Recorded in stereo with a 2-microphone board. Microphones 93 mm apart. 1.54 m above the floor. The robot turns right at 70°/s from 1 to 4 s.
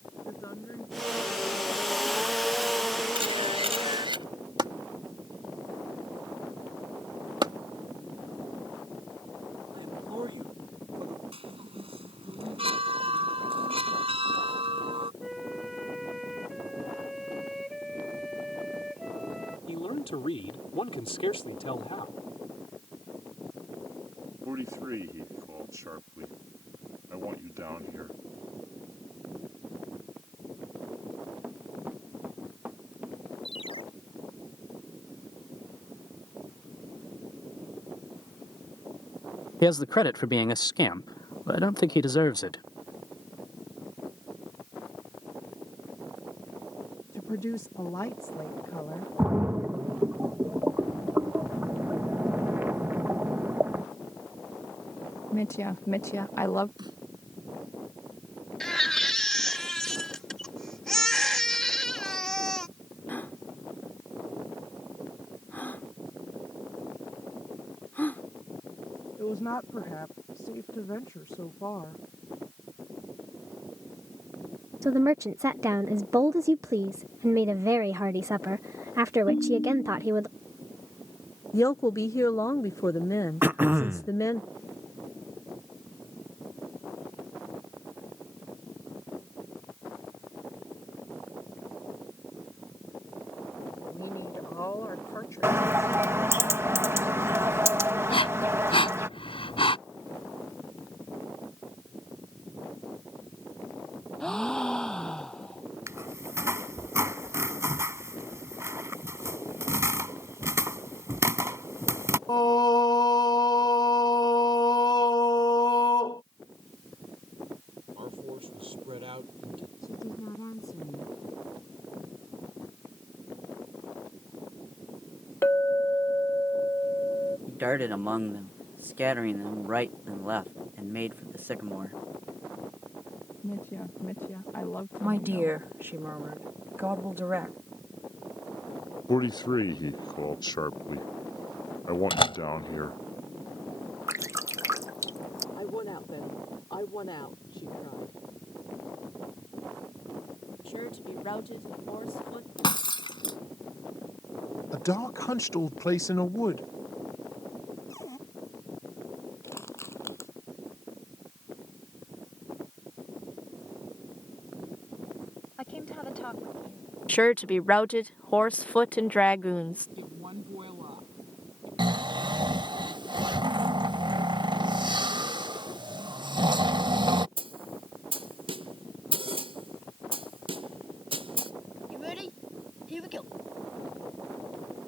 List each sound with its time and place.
0.3 s a woman speaking: 145° left; by 3.0 s 70° right
3.1 s a camera shutter: 115° right; by 4.2 s 60° right
4.6 s chopping: 50° right (ahead or behind)
9.7 s a man speaking: 60° right (ahead or behind)
11.3 s a chime: 80° right
15.2 s a flute: centre (ahead or behind)
19.7 s a man speaking: 85° left
24.4 s a man speaking: 35° right (ahead or behind)
31.4 s running footsteps: 20° right (ahead or behind); by 33.2 s 15° right (ahead or behind)
33.5 s a ringtone: 80° left
39.6 s a man speaking: 45° left (ahead or behind)
47.1 s a woman speaking: 35° left (ahead or behind)
49.2 s a splash: 25° right (ahead or behind)
55.3 s a woman speaking: 30° left (ahead or behind)
56.8 s a snare drum: 50° right (ahead or behind)
58.6 s a baby crying: 5° left (ahead or behind)
63.1 s a gasp: 20° left (ahead or behind)
69.2 s a woman speaking: 35° left (ahead or behind)
74.8 s a woman speaking: 30° right (ahead or behind)
79.3 s a ringtone: 55° left (ahead or behind)
81.5 s a woman speaking: 35° left (ahead or behind)
83.4 s throat clearing: 20° right (ahead or behind)
93.9 s a woman speaking: 35° left (ahead or behind)
95.4 s a bird: 30° right (ahead or behind)
98.1 s breathing: 65° left (ahead or behind)
104.2 s a gasp: 5° left (ahead or behind)
105.9 s a squeak: 30° right (ahead or behind)
112.3 s singing: 45° left (ahead or behind)
118.0 s a man speaking: 80° right
119.8 s a woman speaking: 40° left (ahead or behind)
125.4 s a clink: 30° left (ahead or behind)
127.5 s a man speaking: 20° right (ahead or behind)
133.4 s a woman speaking: 25° left (ahead or behind)
135.0 s a woman speaking: 25° right (ahead or behind)
139.1 s a man speaking: 50° left (ahead or behind)
142.1 s a door slam: 65° left (ahead or behind)
144.1 s dripping: 30° right (ahead or behind)
145.6 s a woman speaking: 55° left (ahead or behind)
150.7 s a woman speaking: 75° left (ahead or behind)
152.6 s breaking glass: 55° left (ahead or behind)
154.7 s a man speaking: 35° left (ahead or behind)
157.9 s a cupboard door: 35° left (ahead or behind)
159.4 s crushing: 30° left (ahead or behind)
165.6 s a woman speaking: 10° left (ahead or behind)
167.1 s a woman speaking: 15° left (ahead or behind)
170.0 s a woman speaking: 70° right (ahead or behind)
171.8 s snoring: 55° right (ahead or behind)
177.4 s a snare drum: 70° right (ahead or behind)
181.9 s a child speaking: 5° right (ahead or behind)